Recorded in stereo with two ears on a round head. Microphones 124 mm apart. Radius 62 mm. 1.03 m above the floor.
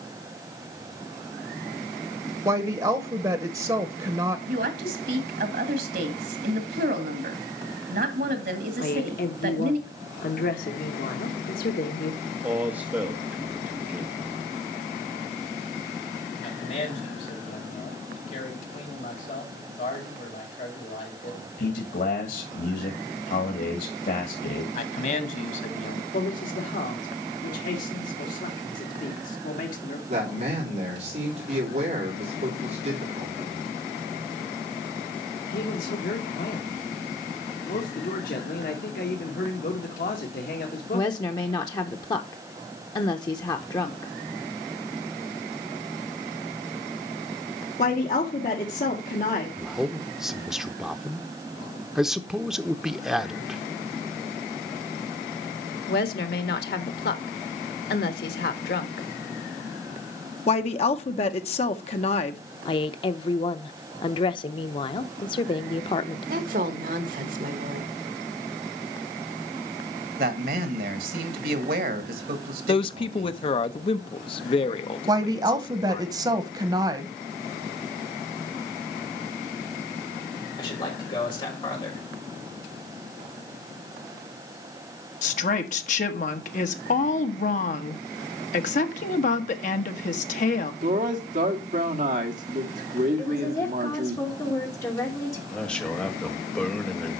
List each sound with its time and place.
2.5 s a woman speaking: 25° right (ahead or behind), 0.8 m
4.5 s a woman speaking: 70° right (ahead or behind), 1.9 m
8.8 s a woman speaking: 70° left (ahead or behind), 1.0 m
12.2 s a man speaking: 15° right (ahead or behind), 1.1 m
16.4 s a man speaking: 50° left (ahead or behind), 5 m
21.6 s a man speaking: 65° left (ahead or behind), 1.7 m
24.8 s a man speaking: 60° left (ahead or behind), 1.5 m
26.1 s a man speaking: 60° left (ahead or behind), 2.5 m
30.1 s a man speaking: 50° right (ahead or behind), 3.5 m
35.4 s a man speaking: 70° left (ahead or behind), 1.4 m
40.9 s a woman speaking: 30° left (ahead or behind), 0.6 m
47.8 s a woman speaking: 55° left (ahead or behind), 2.0 m
49.6 s a man speaking: 5° right (ahead or behind), 0.5 m
55.9 s a woman speaking: 85° left, 1.2 m
60.5 s a woman speaking: 45° left (ahead or behind), 0.8 m
62.6 s a woman speaking: 35° left (ahead or behind), 0.6 m
66.3 s a woman speaking: 65° right (ahead or behind), 1.3 m
70.2 s a man speaking: 70° right (ahead or behind), 1.5 m
72.7 s a man speaking: 35° left (ahead or behind), 0.6 m
75.1 s a woman speaking: 25° right (ahead or behind), 0.9 m
80.6 s a man speaking: 35° left (ahead or behind), 4.5 m
85.2 s a woman speaking: 55° left (ahead or behind), 1.2 m
90.8 s a man speaking: 55° right (ahead or behind), 1.7 m
93.2 s a woman speaking: 20° left (ahead or behind), 2.5 m
95.5 s a man speaking: 10° left (ahead or behind), 1.5 m